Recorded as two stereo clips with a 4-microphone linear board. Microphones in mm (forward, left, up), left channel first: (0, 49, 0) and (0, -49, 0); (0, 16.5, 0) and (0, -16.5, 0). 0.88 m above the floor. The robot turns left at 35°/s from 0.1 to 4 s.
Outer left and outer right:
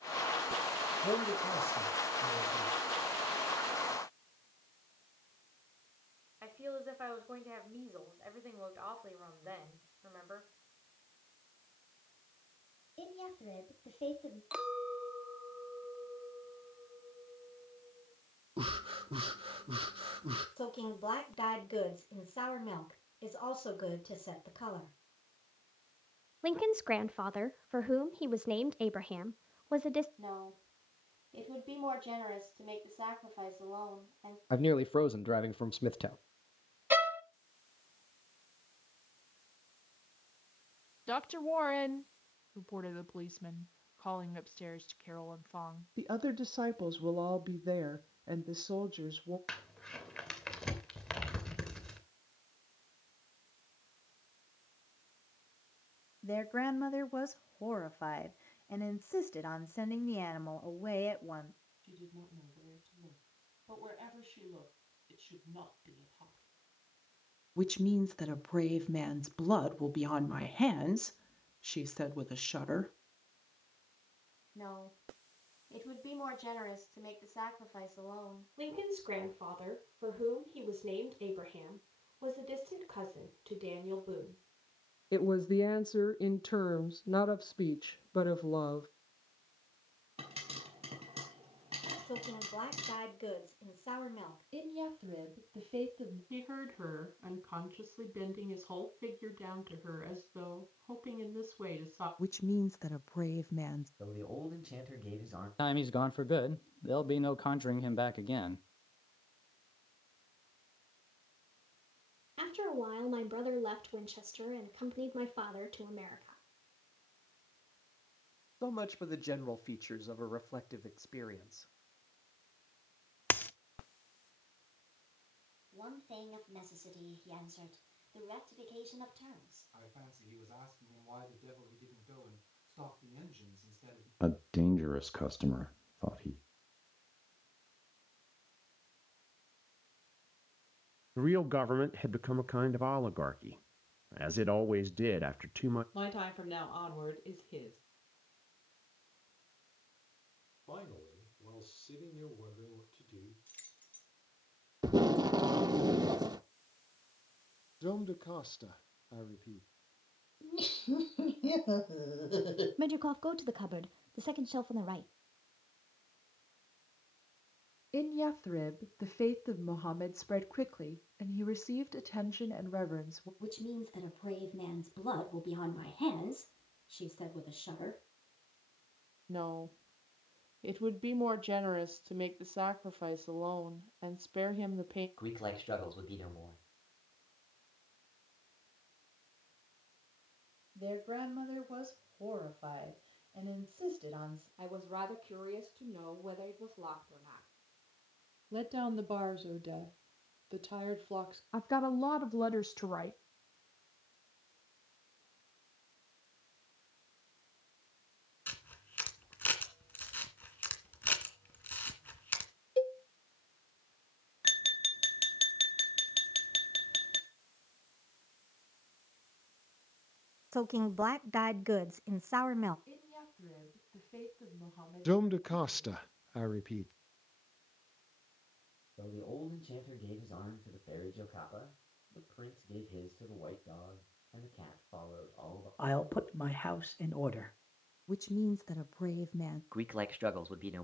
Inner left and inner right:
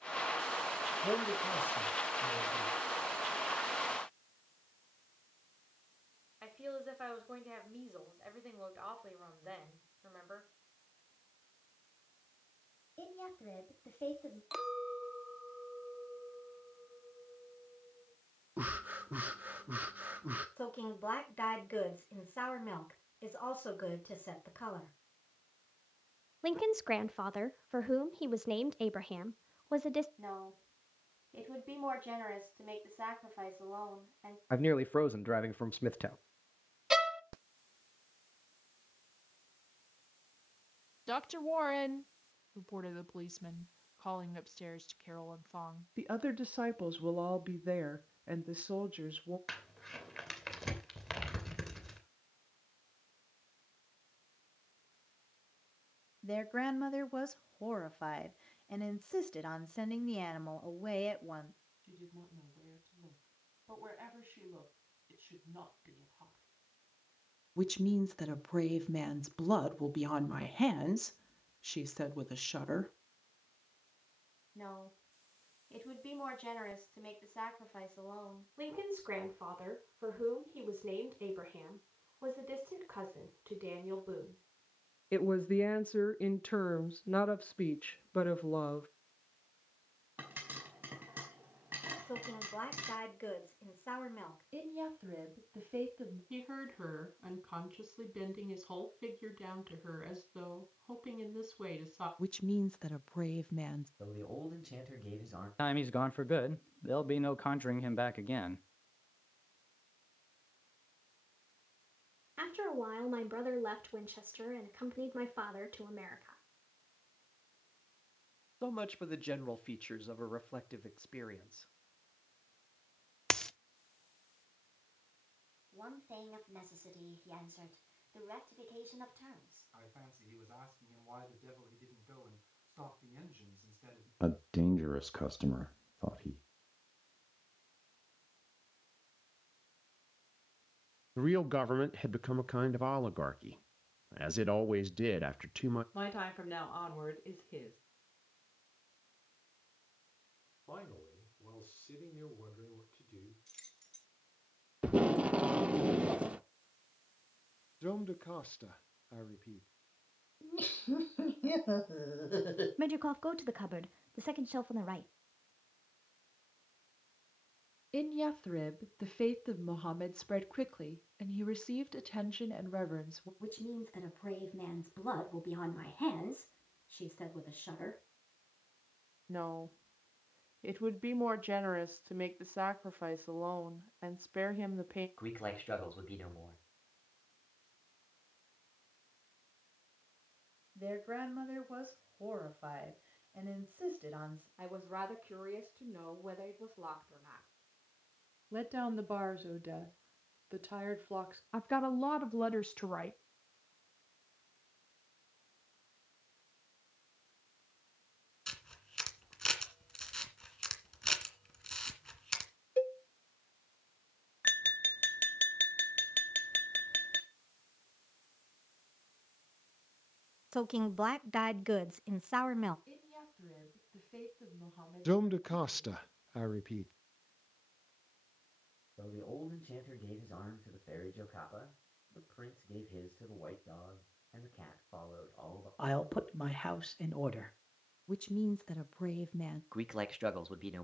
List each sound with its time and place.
1.0 s a man speaking: 110° left, 4 m; by 2.7 s 50° left, 4 m
6.4 s a woman speaking: 20° right (ahead or behind), 5 m
13.0 s a woman speaking: 80° left, 5.5 m
14.5 s a clink: 10° right (ahead or behind), 1.2 m
18.6 s breathing: 60° right (ahead or behind), 1.6 m
20.6 s a woman speaking: 60° left (ahead or behind), 4.5 m
26.4 s a woman speaking: 10° right (ahead or behind), 0.7 m
30.2 s a woman speaking: 65° right (ahead or behind), 5.5 m
34.5 s a man speaking: 60° left (ahead or behind), 0.6 m
36.9 s a violin: 20° right (ahead or behind), 0.8 m
41.1 s a woman speaking: 15° left (ahead or behind), 0.8 m
46.0 s a woman speaking: 45° right (ahead or behind), 1.2 m
49.5 s crumpling: 5° left (ahead or behind), 3 m
56.2 s a woman speaking: 25° left (ahead or behind), 1.3 m
61.8 s a woman speaking: 80° right, 8 m
67.6 s a woman speaking: 5° left (ahead or behind), 1.2 m
74.5 s a woman speaking: 35° left (ahead or behind), 6.5 m
78.6 s a woman speaking: 85° right, 8 m
85.1 s a woman speaking: 45° left (ahead or behind), 0.9 m
90.2 s a pop: 85° right, 5 m
92.1 s a woman speaking: 70° left (ahead or behind), 4 m
94.5 s a woman speaking: 75° right (ahead or behind), 4.5 m
96.3 s a woman speaking: 20° right (ahead or behind), 7.5 m
102.2 s a woman speaking: 30° left (ahead or behind), 0.5 m
104.0 s a man speaking: 10° right (ahead or behind), 3.5 m
105.6 s a man speaking: 50° left (ahead or behind), 0.7 m
112.4 s a woman speaking: 75° right (ahead or behind), 3.5 m
118.6 s a man speaking: 35° left (ahead or behind), 1.2 m
123.3 s a dropped coin: 20° left (ahead or behind), 0.5 m
125.7 s a woman speaking: 80° right, 6 m
129.7 s a man speaking: 85° right, 8 m
134.2 s a man speaking: centre (ahead or behind), 0.7 m
141.2 s a man speaking: 20° right (ahead or behind), 0.5 m
145.9 s a woman speaking: 70° left (ahead or behind), 3 m
150.7 s a man speaking: 70° left (ahead or behind), 6.5 m
153.5 s keys jangling: 15° left (ahead or behind), 3 m
154.8 s tape being pulled: 40° right (ahead or behind), 0.5 m
157.8 s a man speaking: 50° left (ahead or behind), 1.2 m
160.4 s laughter: 65° left (ahead or behind), 3.5 m
162.8 s a woman speaking: 55° right (ahead or behind), 1.1 m
167.9 s a woman speaking: 30° left (ahead or behind), 1.7 m
173.4 s a woman speaking: 60° left (ahead or behind), 5.5 m
179.3 s a woman speaking: 65° right (ahead or behind), 1.1 m
185.2 s a man speaking: 50° left (ahead or behind), 4.5 m
190.8 s a woman speaking: 65° right (ahead or behind), 4 m
194.6 s a woman speaking: 65° right (ahead or behind), 3 m
198.5 s a woman speaking: 65° right (ahead or behind), 1.9 m
201.5 s a woman speaking: 40° left (ahead or behind), 0.7 m
208.5 s a camera shutter: 20° left (ahead or behind), 2.5 m
212.8 s a cowbell: 55° left (ahead or behind), 0.8 m
214.4 s tapping: 75° left (ahead or behind), 1.3 m
220.5 s a woman speaking: 25° right (ahead or behind), 0.6 m
222.9 s a woman speaking: 20° left (ahead or behind), 7 m
225.1 s a man speaking: centre (ahead or behind), 0.5 m
229.0 s a man speaking: 60° left (ahead or behind), 3.5 m
235.8 s a man speaking: 20° left (ahead or behind), 1.6 m
238.1 s a woman speaking: 30° left (ahead or behind), 0.8 m
239.7 s a man speaking: 15° right (ahead or behind), 1.4 m